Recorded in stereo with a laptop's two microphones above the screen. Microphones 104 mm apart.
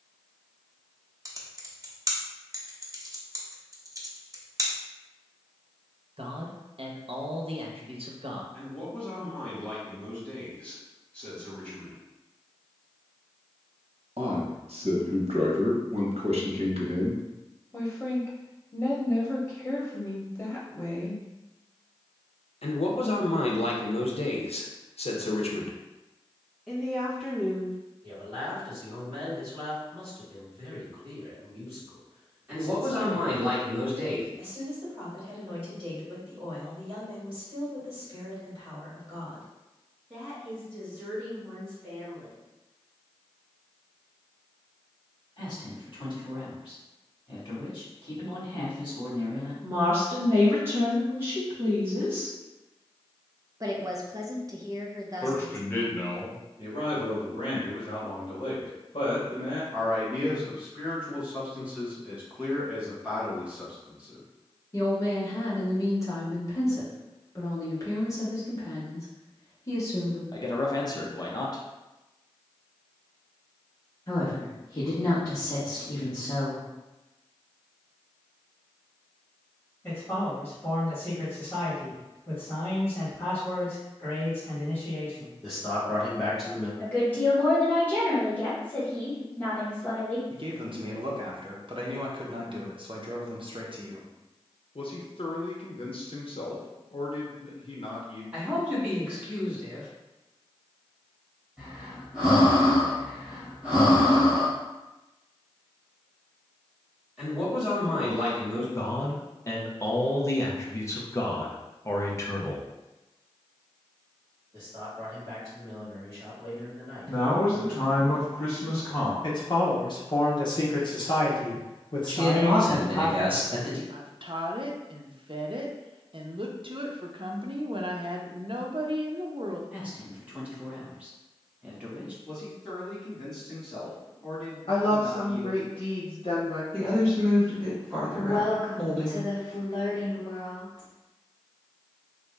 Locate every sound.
1.2 s typing on a keyboard: 35° right (ahead or behind), 0.6 m
6.2 s a man speaking: 65° right (ahead or behind), 0.7 m
8.5 s a man speaking: 10° left (ahead or behind), 1.2 m
14.2 s a man speaking: 80° right, 0.9 m
17.7 s a woman speaking: 15° left (ahead or behind), 0.8 m
22.6 s a man speaking: 80° left, 0.7 m
26.7 s a woman speaking: centre (ahead or behind), 1.0 m
28.0 s a man speaking: 35° right (ahead or behind), 1.8 m
32.5 s a man speaking: 20° right (ahead or behind), 2.0 m
34.4 s a woman speaking: 60° right (ahead or behind), 1.8 m
40.1 s a woman speaking: 20° right (ahead or behind), 1.7 m
45.4 s a man speaking: 45° left (ahead or behind), 1.4 m
49.6 s a woman speaking: 25° right (ahead or behind), 1.1 m
53.6 s a woman speaking: 35° right (ahead or behind), 0.6 m
55.2 s a man speaking: 20° left (ahead or behind), 0.9 m
56.6 s a man speaking: 60° left (ahead or behind), 1.2 m
59.7 s a man speaking: 15° right (ahead or behind), 1.0 m
64.7 s a woman speaking: 30° left (ahead or behind), 1.0 m
70.3 s a man speaking: 40° left (ahead or behind), 0.6 m
74.1 s a woman speaking: 30° left (ahead or behind), 1.0 m
79.8 s a man speaking: 15° left (ahead or behind), 1.5 m
85.4 s a man speaking: centre (ahead or behind), 1.8 m
86.8 s a woman speaking: 15° left (ahead or behind), 1.3 m
90.3 s a man speaking: 55° right (ahead or behind), 0.7 m
94.8 s a man speaking: 60° left (ahead or behind), 0.7 m
98.3 s a man speaking: 15° right (ahead or behind), 1.8 m
101.6 s breathing: 10° right (ahead or behind), 1.4 m
107.2 s a man speaking: 10° right (ahead or behind), 2.0 m
108.8 s a man speaking: 30° left (ahead or behind), 0.6 m
114.5 s a man speaking: 30° right (ahead or behind), 1.9 m
117.1 s a man speaking: 25° left (ahead or behind), 0.9 m
119.2 s a man speaking: 45° left (ahead or behind), 0.8 m
122.1 s a man speaking: 55° right (ahead or behind), 1.0 m
123.9 s a woman speaking: 55° right (ahead or behind), 0.5 m
129.7 s a man speaking: 15° right (ahead or behind), 0.8 m
132.2 s a man speaking: centre (ahead or behind), 2.0 m
134.7 s a woman speaking: 60° left (ahead or behind), 1.0 m
136.7 s a woman speaking: 10° right (ahead or behind), 1.2 m
138.1 s a woman speaking: 40° left (ahead or behind), 0.8 m